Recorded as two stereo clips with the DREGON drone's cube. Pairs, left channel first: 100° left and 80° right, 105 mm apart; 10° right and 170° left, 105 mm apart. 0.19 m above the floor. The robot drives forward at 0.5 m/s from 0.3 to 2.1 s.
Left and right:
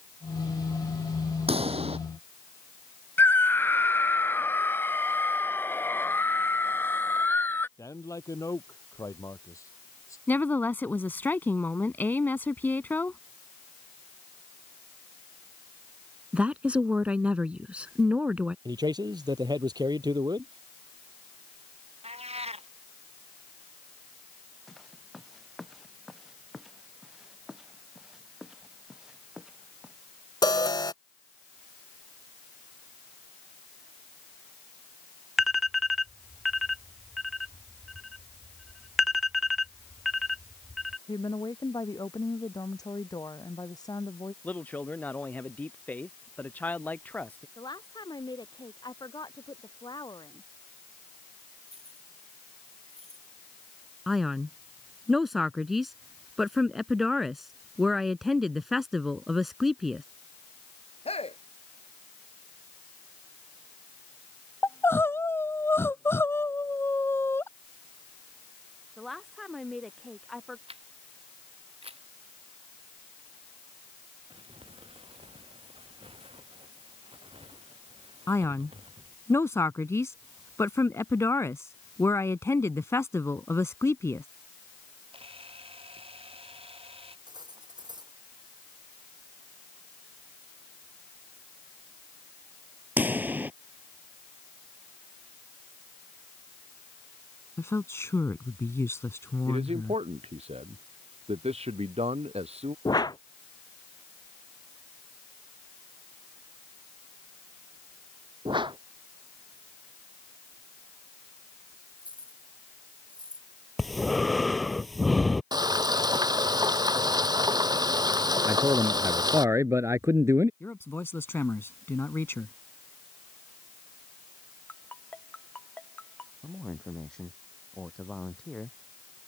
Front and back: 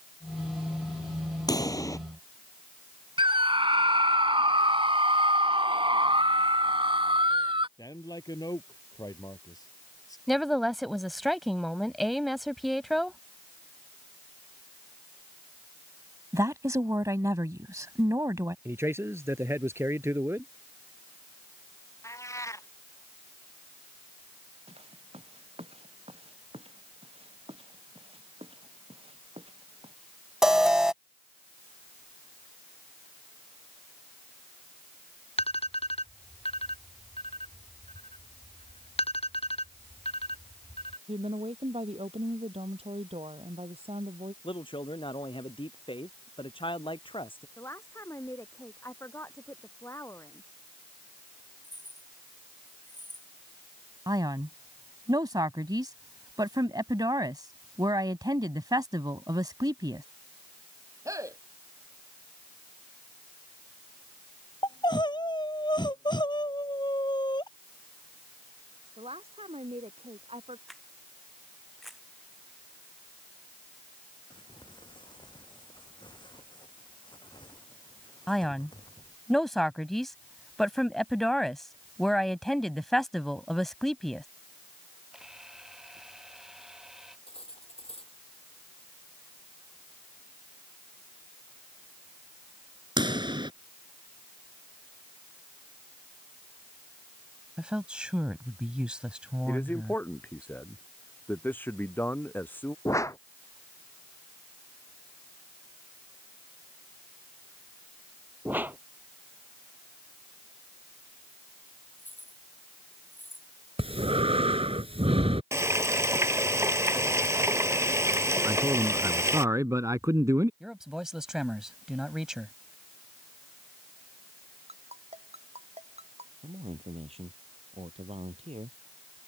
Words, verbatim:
Stand like an oak, cried Marcus. Nevertheless, it was a striking moment, eh, Messer Pietro? That is a word I never use, nor do I... Any traces that the head was carried to the wood? He had been awakened by the opening of the dormitory door and by the sound of voice. Little children not only have a deep faith, but a childlike trust. The last time I made a cake, I forgot to put the flour in. Ion. No, Socrates, but from Epidaurus, where I attended the festival of Asclepius. Hey! The last time I made a cake, I forgot. Ion. No, Socrates, but from Epidaurus, where I attended the festival of Asclepius. I felt sure it would be useless to warn her. It is important, he said, that this should be done as soon... I told him I was sorry, but I couldn't do anything. Europe's voiceless tremors. Do not reach her. For more information, or to volunteer,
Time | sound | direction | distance
1.5 | a pop | 65° right | ?
3.2 | a scream | 165° left | ?
7.8 | a man speaking | 40° left | ?
10.3 | a woman speaking | 80° left | ?
16.3 | a woman speaking | 150° right | ?
18.6 | a man speaking | 125° right | ?
22.0 | a cat meowing | 75° right | ?
24.7 | footsteps | 170° right | ?
30.4 | an alarm | 85° left | ?
35.4 | an alarm | 10° left | ?
41.1 | a woman speaking | 150° left | ?
44.4 | a man speaking | 25° left | ?
47.6 | a woman speaking | 50° left | ?
51.6 | keys jangling | 60° right | ?
54.1 | a man speaking | 170° right | ?
61.0 | a man speaking | 110° left | ?
64.6 | crying | 30° left | ?
69.0 | a woman speaking | 170° right | ?
70.7 | a camera shutter | 100° right | ?
74.3 | crumpling | 55° right | ?
78.3 | a man speaking | 75° left | ?
85.1 | a camera shutter | 105° right | ?
87.3 | cutlery clinking | 35° right | ?
93.0 | a pop | 150° right | ?
97.6 | a woman speaking | 100° left | ?
99.5 | a man speaking | 85° right | ?
102.8 | a whoosh | 50° left | ?
108.5 | a whoosh | 120° right | ?
112.0 | keys jangling | 60° left | ?
113.8 | breathing | 170° right | ?
115.5 | frying | 125° right | ?
118.5 | a man speaking | 135° right | ?
120.6 | a man speaking | 90° left | ?
124.7 | a ringtone | 175° left | ?
126.4 | a man speaking | straight behind | ?